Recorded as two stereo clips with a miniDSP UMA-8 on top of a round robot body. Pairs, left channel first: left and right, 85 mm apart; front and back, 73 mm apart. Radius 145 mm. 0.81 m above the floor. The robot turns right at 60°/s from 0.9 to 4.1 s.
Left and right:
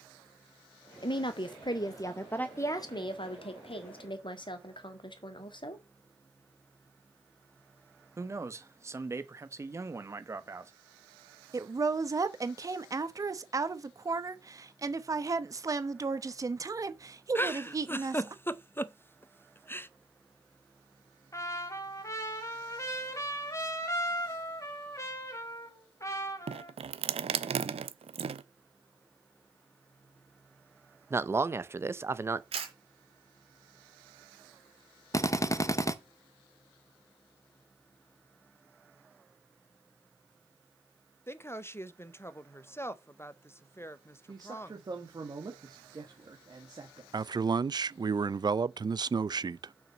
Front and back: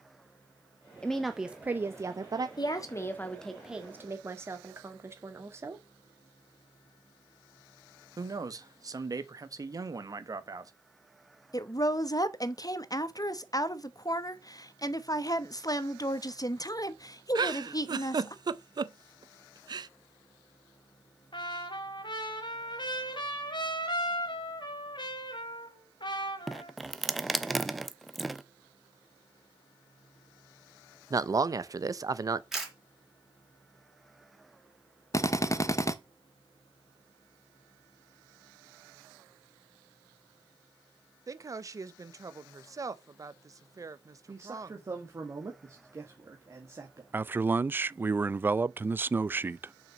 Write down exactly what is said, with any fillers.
It may not be as pretty as the other, but I... He asked me if I would take pains to make myself an accomplished one also. Who knows? Someday perhaps a young one might drop out. It rose up and came after us out of the corner, and if I hadn't slammed the door just in time, he would have eaten us. Not long after this, Avenant... Think how she has been troubled herself about this affair of Mister He Prong. Sucked her thumb for a moment, this guesswork, and sat down. After lunch, we were enveloped in the snow sheet.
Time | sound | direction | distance
1.0 | a woman speaking | 75° left | 1.0 m
2.6 | a woman speaking | 30° left | 2.0 m
8.2 | a man speaking | 145° right | 1.6 m
11.5 | a woman speaking | 40° right | 1.2 m
17.4 | a giggle | 155° left | 0.7 m
21.3 | a trumpet | 30° left | 0.9 m
26.5 | dripping | 90° right | 0.6 m
31.1 | a man speaking | 150° right | 0.9 m
32.5 | a camera shutter | 95° right | 4 m
35.1 | a drill | 40° left | 1.0 m
41.3 | a woman speaking | 145° left | 1.1 m
44.3 | a man speaking | 135° right | 2 m
47.1 | a man speaking | 120° right | 0.6 m